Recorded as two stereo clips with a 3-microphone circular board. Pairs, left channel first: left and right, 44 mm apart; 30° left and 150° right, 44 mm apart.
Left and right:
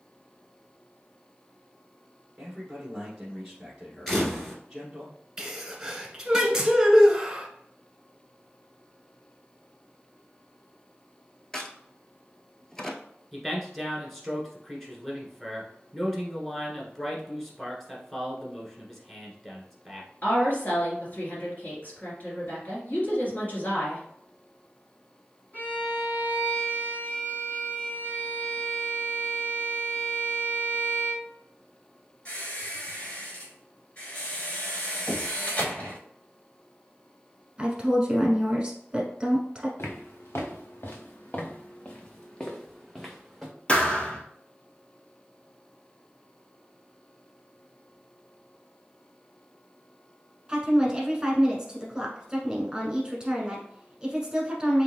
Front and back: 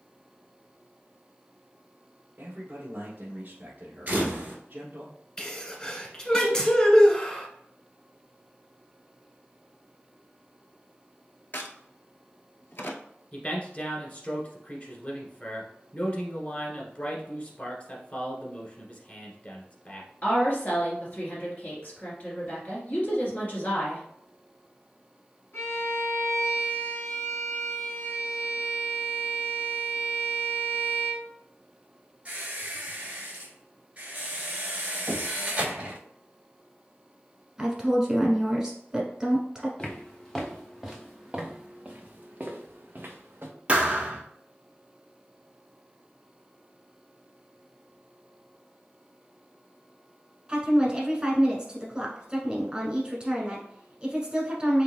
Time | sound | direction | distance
2.4 | a man speaking | straight behind | 1.5 m
4.1 | a camera shutter | 175° left | 1.8 m
5.4 | a sneeze | 15° right | 1.2 m
11.5 | a crack | 15° left | 0.8 m
13.3 | a man speaking | 10° left | 1.4 m
20.2 | a woman speaking | 65° left | 2.5 m
25.5 | a violin | 45° left | 1.6 m
32.2 | a squeak | 150° left | 2 m
35.1 | knocking | 170° right | 2 m
37.6 | a woman speaking | 95° right | 1.1 m
39.8 | footsteps | 105° left | 1.6 m
43.7 | a thud | 155° left | 1.0 m
50.5 | a woman speaking | 125° right | 1.1 m